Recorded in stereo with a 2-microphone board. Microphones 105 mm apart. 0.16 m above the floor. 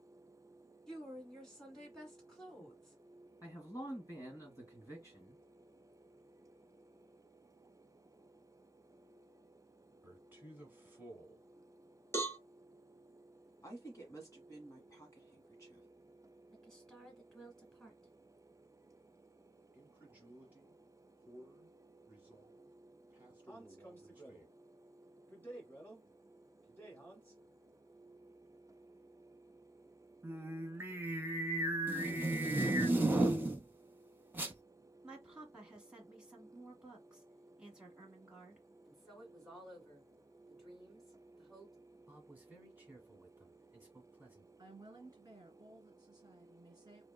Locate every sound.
0.9 s a woman speaking: 5° left (ahead or behind), 1.9 m
3.4 s a man speaking: 30° left (ahead or behind), 1.9 m
10.0 s a man speaking: 20° right (ahead or behind), 1.2 m
12.1 s a cowbell: 25° left (ahead or behind), 0.6 m
13.6 s a woman speaking: 30° left (ahead or behind), 1.4 m
16.5 s a woman speaking: 5° left (ahead or behind), 1.4 m
19.7 s a man speaking: 15° right (ahead or behind), 1.3 m
23.5 s a man speaking: 20° left (ahead or behind), 1.7 m
30.2 s singing: 20° right (ahead or behind), 0.6 m
31.9 s tape being pulled: 20° right (ahead or behind), 0.6 m
35.0 s a woman speaking: 10° right (ahead or behind), 1.2 m
38.8 s a woman speaking: centre (ahead or behind), 1.9 m
42.1 s a man speaking: 15° right (ahead or behind), 1.5 m
44.6 s a woman speaking: 40° right (ahead or behind), 2.0 m